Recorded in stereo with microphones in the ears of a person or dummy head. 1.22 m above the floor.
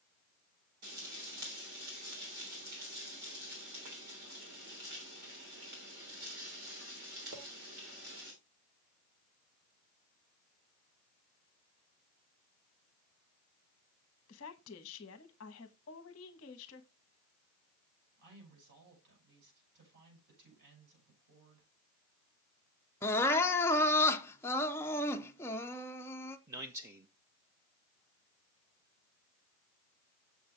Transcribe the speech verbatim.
The fact is, she added, I have already engaged her. I am resolved, at least, to find the two ends of the cord. Nineteen.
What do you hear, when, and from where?
0.8 s frying: 55° right (ahead or behind), 3 m
7.3 s a clink: 60° right (ahead or behind), 2 m
14.3 s a woman speaking: 70° left (ahead or behind), 1.1 m
18.2 s a woman speaking: 60° right (ahead or behind), 6.5 m
23.0 s crying: 10° left (ahead or behind), 0.7 m
26.5 s a man speaking: 15° right (ahead or behind), 0.6 m